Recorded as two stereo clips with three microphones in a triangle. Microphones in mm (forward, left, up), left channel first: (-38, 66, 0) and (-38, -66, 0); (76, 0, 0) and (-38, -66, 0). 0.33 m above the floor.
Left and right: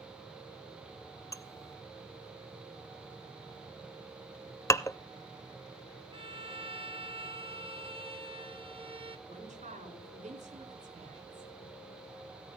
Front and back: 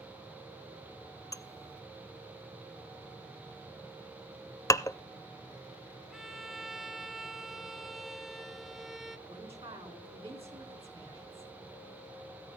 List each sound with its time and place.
1.3 s dishes clattering: 55° left, 0.5 m
6.1 s a violin: 65° right, 0.5 m
9.3 s a woman speaking: 110° right, 3.5 m